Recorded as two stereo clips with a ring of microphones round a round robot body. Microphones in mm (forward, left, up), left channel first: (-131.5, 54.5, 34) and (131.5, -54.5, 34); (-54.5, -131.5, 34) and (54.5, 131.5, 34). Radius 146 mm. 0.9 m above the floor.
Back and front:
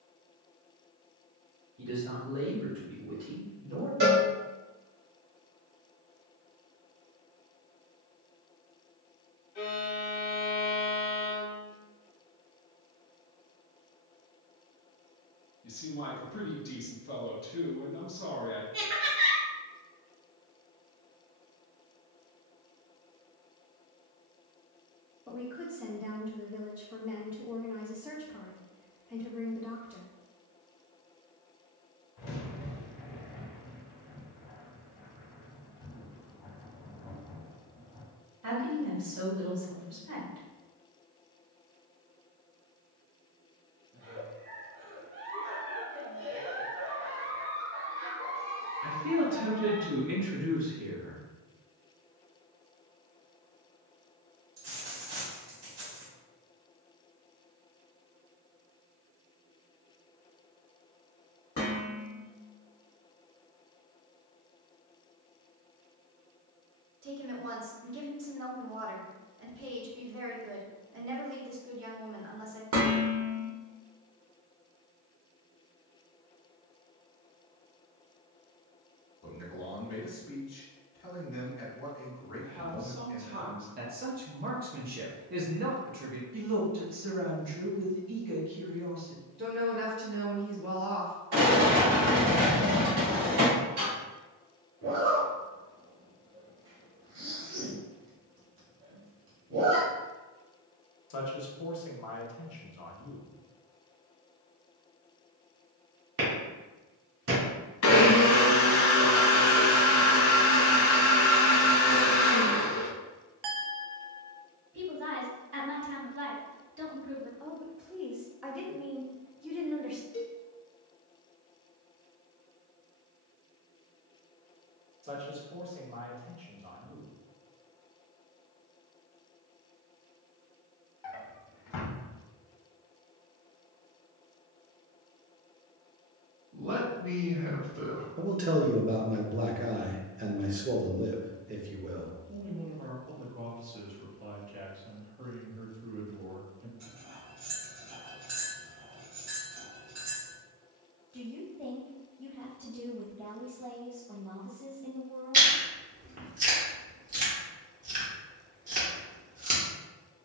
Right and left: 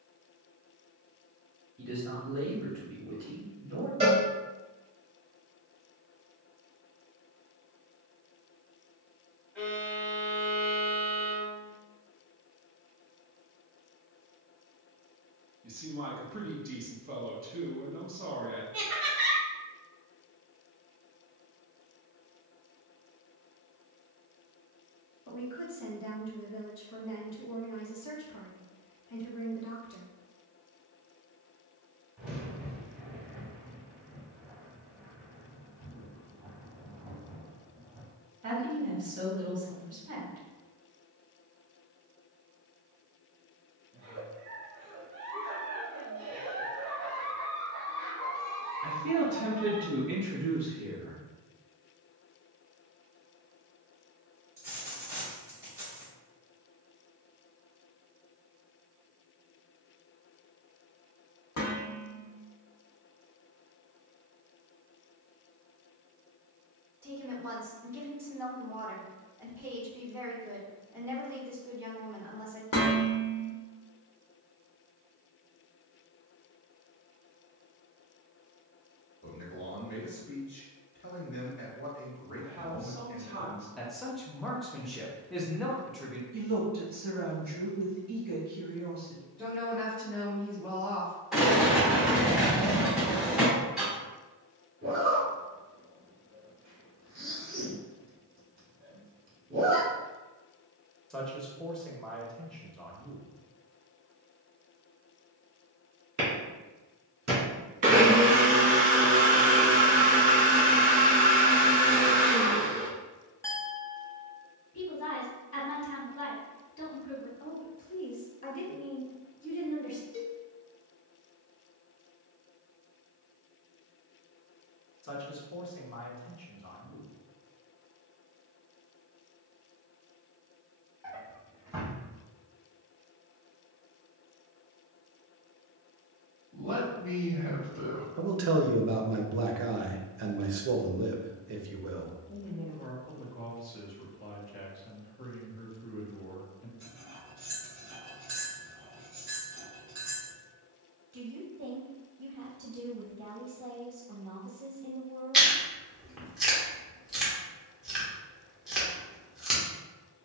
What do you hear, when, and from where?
1.8 s a man speaking: 10° left, 1.2 m
4.0 s a cowbell: 5° right, 1.8 m
9.6 s a violin: 160° left, 1.1 m
15.6 s a man speaking: 115° left, 0.9 m
18.7 s laughter: 15° right, 1.7 m
25.3 s a woman speaking: 105° right, 0.9 m
32.2 s a crack: 160° left, 1.1 m
38.4 s a woman speaking: 5° left, 1.5 m
43.9 s a giggle: 25° left, 1.1 m
48.8 s a man speaking: 15° left, 1.9 m
54.6 s a dropped coin: 10° right, 1.7 m
61.6 s dishes clattering: 145° right, 1.2 m
67.0 s a woman speaking: 10° right, 1.0 m
72.7 s dishes clattering: 55° right, 1.2 m
79.2 s a man speaking: 155° right, 1.2 m
82.4 s a man speaking: 5° right, 1.5 m
83.8 s a man speaking: 20° right, 0.6 m
86.3 s a woman speaking: 10° left, 1.5 m
89.4 s a woman speaking: 25° right, 1.5 m
91.3 s a rattle: 20° right, 1.9 m
94.8 s a zipper: 15° left, 1.4 m
101.1 s a man speaking: 160° left, 0.8 m
106.2 s a clap: 10° left, 1.8 m
107.8 s a blender: 125° left, 0.9 m
113.4 s a clink: 30° right, 0.5 m
114.7 s a woman speaking: 70° right, 1.4 m
117.4 s a woman speaking: 105° right, 0.7 m
120.1 s a cowbell: 155° right, 1.2 m
125.0 s a man speaking: 90° right, 1.0 m
131.0 s a drawer: 150° left, 0.7 m
136.5 s a man speaking: 50° right, 1.5 m
138.2 s a man speaking: 40° left, 0.6 m
142.3 s a man speaking: 70° right, 0.9 m
146.8 s cutlery clinking: 15° left, 1.7 m
151.1 s a woman speaking: 60° left, 0.7 m
155.3 s chewing: 20° right, 1.0 m